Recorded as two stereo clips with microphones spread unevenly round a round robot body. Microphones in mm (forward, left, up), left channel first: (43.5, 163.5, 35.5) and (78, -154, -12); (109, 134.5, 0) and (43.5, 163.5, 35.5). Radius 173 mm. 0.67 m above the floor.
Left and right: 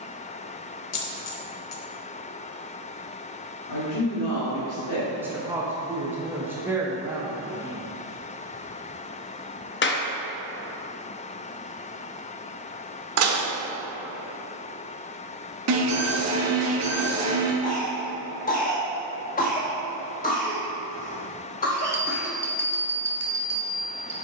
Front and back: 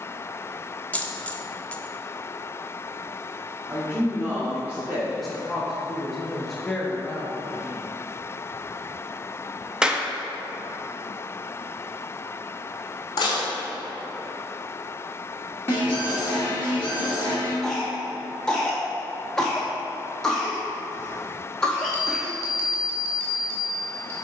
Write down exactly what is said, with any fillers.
I do not understand. Mister Fox computer tuner is very loud indeed.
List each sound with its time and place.
0.9 s a dropped coin: 55° left, 1.0 m
3.7 s a woman speaking: 70° left, 1.9 m
5.2 s a woman speaking: 25° right, 0.7 m
9.8 s a clap: 45° left, 0.8 m
13.2 s dishes clattering: 40° right, 1.2 m
15.7 s an alarm: 70° right, 1.7 m
17.6 s a cough: 30° left, 1.0 m
21.8 s a bell: 125° right, 0.9 m